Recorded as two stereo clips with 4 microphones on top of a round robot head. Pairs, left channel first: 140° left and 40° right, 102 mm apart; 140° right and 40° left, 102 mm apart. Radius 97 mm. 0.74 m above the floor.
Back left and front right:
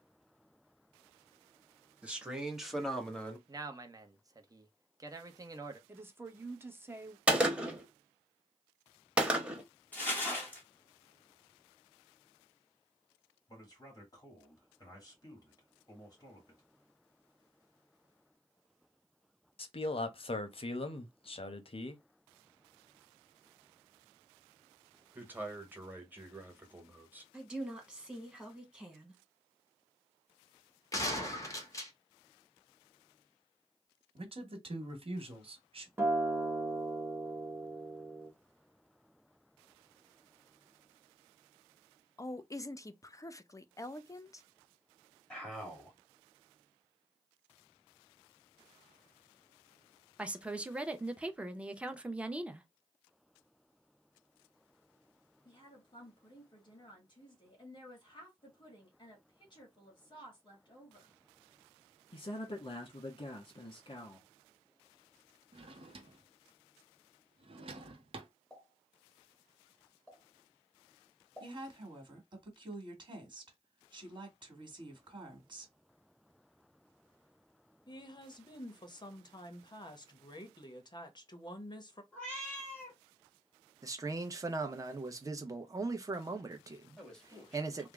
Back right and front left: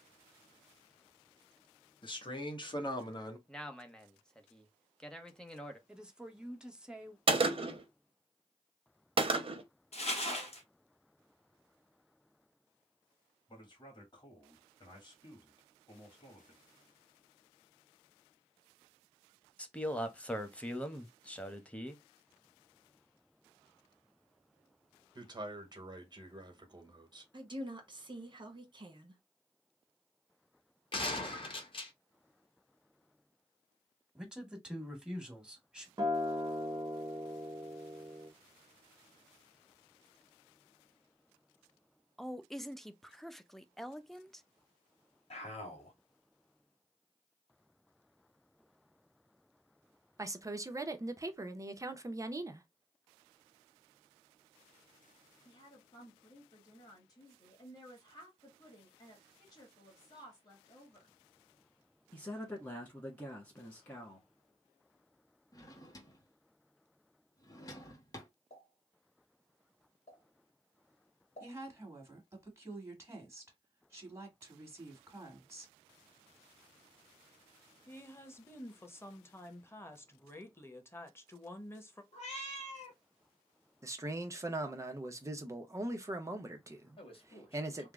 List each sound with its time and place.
2.0 s a man speaking: 120° right, 1.5 m; by 3.4 s 155° right, 1.2 m
3.5 s a man speaking: 60° right, 0.8 m
5.9 s a woman speaking: 25° right, 1.0 m
7.3 s a gunshot: 35° left, 1.0 m
9.9 s crumpling: 150° right, 1.5 m
13.5 s a man speaking: 175° right, 2 m
19.6 s a man speaking: 145° left, 0.8 m
25.1 s a man speaking: 25° left, 1.3 m
27.3 s a woman speaking: 35° left, 1.5 m
30.9 s a gunshot: 165° right, 1.2 m
34.1 s a man speaking: 40° right, 1.5 m
36.0 s a guitar: 15° left, 1.2 m
42.2 s a woman speaking: 140° left, 0.5 m
45.3 s a man speaking: 145° right, 1.8 m
50.2 s a woman speaking: 25° left, 0.7 m
55.5 s a woman speaking: 175° left, 2 m
62.1 s a man speaking: 165° left, 1.4 m
65.5 s a drawer: 80° right, 0.6 m
68.5 s a pop: 140° right, 1.6 m
71.4 s a woman speaking: 20° right, 1.6 m
77.9 s a woman speaking: 165° left, 0.9 m
82.1 s a cat meowing: 145° right, 1.7 m
83.8 s a man speaking: 5° right, 0.7 m
87.0 s a man speaking: 140° right, 1.7 m